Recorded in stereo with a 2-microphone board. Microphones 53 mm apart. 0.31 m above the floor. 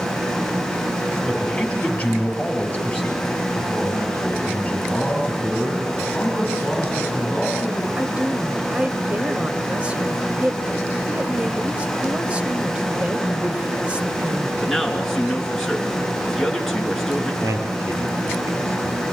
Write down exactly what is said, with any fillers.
But the height of Juno always proceeds. I do. I bear on this one. Yet, yet maybe I want to swim to bed with this. But now, also know for certain, the other two are still different.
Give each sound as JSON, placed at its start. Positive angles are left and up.
{"t": 1.3, "sound": "a man speaking", "side_deg": 20, "distance_m": 6.5}
{"t": 3.6, "sound": "a man speaking", "side_deg": 25, "distance_m": 7.0}
{"t": 8.0, "sound": "a woman speaking", "side_deg": -25, "distance_m": 1.0}
{"t": 14.6, "sound": "a man speaking", "side_deg": 10, "distance_m": 3.5}
{"t": 17.4, "sound": "a man speaking", "side_deg": -75, "distance_m": 6.0}